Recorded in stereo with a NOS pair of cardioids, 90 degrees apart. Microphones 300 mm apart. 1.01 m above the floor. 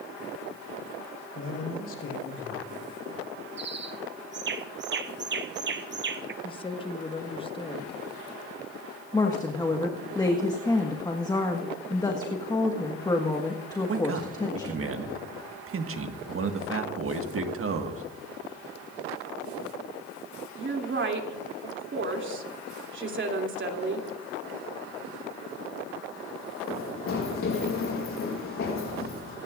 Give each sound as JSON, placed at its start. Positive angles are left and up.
{"t": 1.4, "sound": "a man speaking", "azimuth_deg": 45, "distance_m": 4.5}
{"t": 3.6, "sound": "a bird", "azimuth_deg": -35, "distance_m": 1.2}
{"t": 6.4, "sound": "a woman speaking", "azimuth_deg": 20, "distance_m": 1.5}
{"t": 9.1, "sound": "a woman speaking", "azimuth_deg": 15, "distance_m": 1.5}
{"t": 13.9, "sound": "a man speaking", "azimuth_deg": -45, "distance_m": 1.7}
{"t": 20.6, "sound": "a woman speaking", "azimuth_deg": -40, "distance_m": 3.0}
{"t": 26.7, "sound": "running footsteps", "azimuth_deg": 45, "distance_m": 4.5}